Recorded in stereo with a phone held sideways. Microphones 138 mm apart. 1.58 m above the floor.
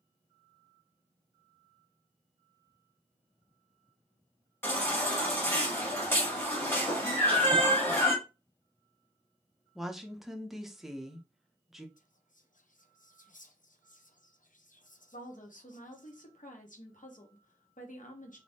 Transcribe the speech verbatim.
Washington, D C G- Baldos was mildly surprised and puzzled by the homage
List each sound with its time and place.
4.6 s a baby crying: 20° left (ahead or behind), 1.6 m
9.8 s a woman speaking: centre (ahead or behind), 0.5 m
12.0 s whispering: 75° left (ahead or behind), 0.6 m
15.1 s a woman speaking: 75° left (ahead or behind), 0.8 m